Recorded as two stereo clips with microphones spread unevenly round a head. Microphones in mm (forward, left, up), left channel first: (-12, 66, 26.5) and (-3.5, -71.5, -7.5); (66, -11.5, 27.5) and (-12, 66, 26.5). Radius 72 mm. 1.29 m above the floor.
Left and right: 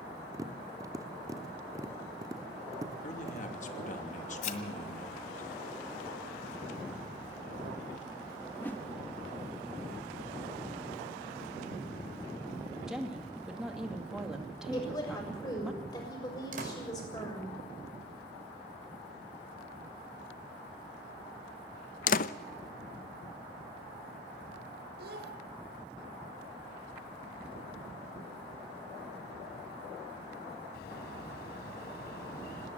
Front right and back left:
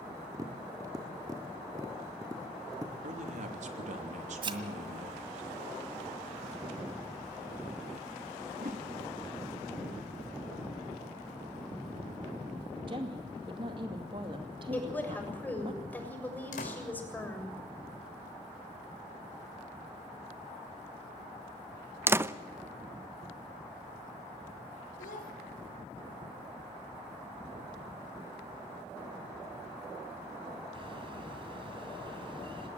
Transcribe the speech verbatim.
Early habits predominate swimming and walking. Jenny would not even boil a potato. It would have proved that he believed she was firm.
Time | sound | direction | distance
0.3 | tapping | 160° right | 1.4 m
3.0 | a man speaking | 135° left | 3 m
4.4 | a thud | 95° left | 2 m
8.5 | a whoosh | 170° left | 1.3 m
12.9 | a woman speaking | 170° right | 2.5 m
14.7 | a woman speaking | 30° left | 7 m
16.5 | a door slam | 50° right | 5 m
22.1 | a door slam | 65° left | 0.8 m
25.0 | a child speaking | 65° right | 4 m
30.7 | a bird | 95° left | 3.5 m